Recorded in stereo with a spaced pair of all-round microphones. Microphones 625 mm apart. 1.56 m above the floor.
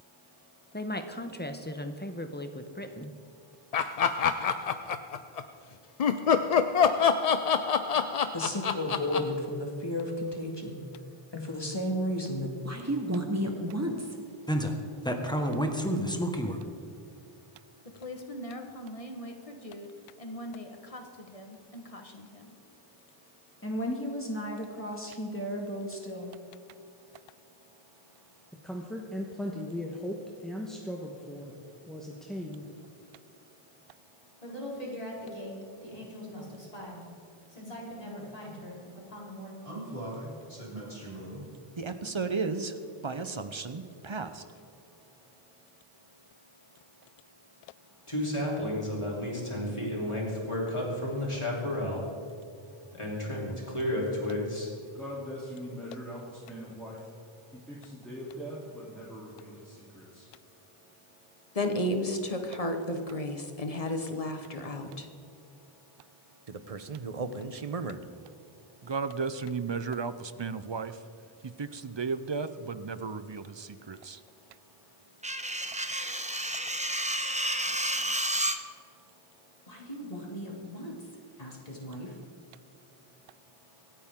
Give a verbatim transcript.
They might contrast it unfavorably with Britain. The sick were avoided from the fear of contagion, and for the same reason that... Why do you want me at once? Venza, that prowler went through the smoking room. The policeman thereupon lay in wait for Jude, and one day accosted him and cautioned him. And when he was nigh the cross, he there abode still. The comfort and plenty we had hoped and struggled for was attained. The little figure at the gate, the angels must have spied, since I could never find her upon the morning. Unfly, said Master Rule. The episode is, by assumption, past. Two saplings of at least ten feet in length were cut from the chaparral and trimmed clear of twigs. God destined measured out the span of life. He fixed the day of death, but never revealed his secrets. Then Ames took heart of grace and had his laughter out. To the person who opened, she murmured, God of destiny measured out the span of life. He fixed the day of death, but never revealed his secrets. Why do you want me at once? Asked his wife.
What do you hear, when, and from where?
0.7 s a woman speaking: 15° left (ahead or behind), 0.8 m
3.7 s laughter: 75° left (ahead or behind), 0.6 m
8.3 s a woman speaking: 40° left (ahead or behind), 1.9 m
12.7 s a woman speaking: 25° right (ahead or behind), 1.2 m
14.5 s a man speaking: 5° left (ahead or behind), 1.5 m
17.9 s a woman speaking: 65° left (ahead or behind), 1.5 m
23.6 s a woman speaking: 20° left (ahead or behind), 2 m
28.5 s a woman speaking: centre (ahead or behind), 1.1 m
34.4 s a woman speaking: 85° left, 4.5 m
39.6 s a man speaking: 65° right (ahead or behind), 5 m
41.8 s a man speaking: 50° right (ahead or behind), 0.9 m
48.1 s a man speaking: 50° left (ahead or behind), 3.5 m
54.9 s a man speaking: centre (ahead or behind), 3 m
61.5 s a woman speaking: 70° left (ahead or behind), 1.3 m
66.5 s a man speaking: 65° right (ahead or behind), 0.9 m
68.8 s a man speaking: 45° right (ahead or behind), 0.6 m
75.2 s cutlery clinking: 10° right (ahead or behind), 0.7 m
79.7 s a woman speaking: 90° left, 2.5 m